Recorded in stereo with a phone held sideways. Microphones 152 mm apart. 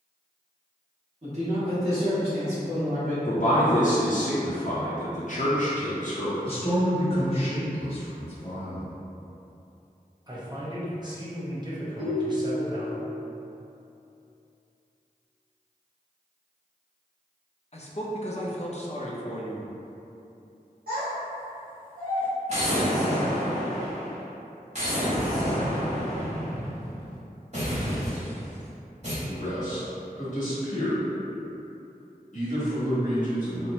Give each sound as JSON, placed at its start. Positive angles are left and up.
{"t": 1.2, "sound": "a man speaking", "side_deg": -45, "distance_m": 1.3}
{"t": 3.2, "sound": "a man speaking", "side_deg": 55, "distance_m": 0.6}
{"t": 6.4, "sound": "a man speaking", "side_deg": 40, "distance_m": 1.1}
{"t": 10.3, "sound": "a man speaking", "side_deg": -25, "distance_m": 0.8}
{"t": 12.0, "sound": "a ringtone", "side_deg": -60, "distance_m": 1.9}
{"t": 17.7, "sound": "a man speaking", "side_deg": 45, "distance_m": 0.5}
{"t": 20.9, "sound": "a child speaking", "side_deg": -75, "distance_m": 1.3}
{"t": 22.5, "sound": "an explosion", "side_deg": -45, "distance_m": 1.0}
{"t": 29.3, "sound": "a man speaking", "side_deg": 50, "distance_m": 1.4}